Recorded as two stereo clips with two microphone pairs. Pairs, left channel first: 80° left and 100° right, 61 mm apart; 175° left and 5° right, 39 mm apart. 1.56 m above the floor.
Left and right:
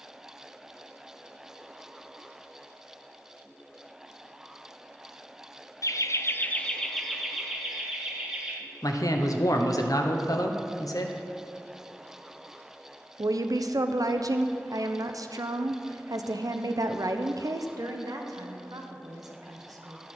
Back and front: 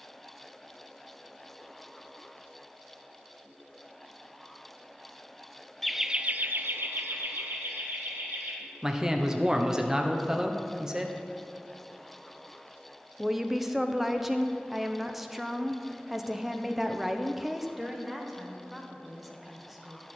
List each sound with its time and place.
5.8 s laughter: 90° left, 0.5 m; by 8.6 s 20° right, 2 m
8.8 s a man speaking: 70° left, 0.8 m
13.2 s a woman speaking: 90° right, 0.5 m
17.8 s a woman speaking: 90° right, 1.0 m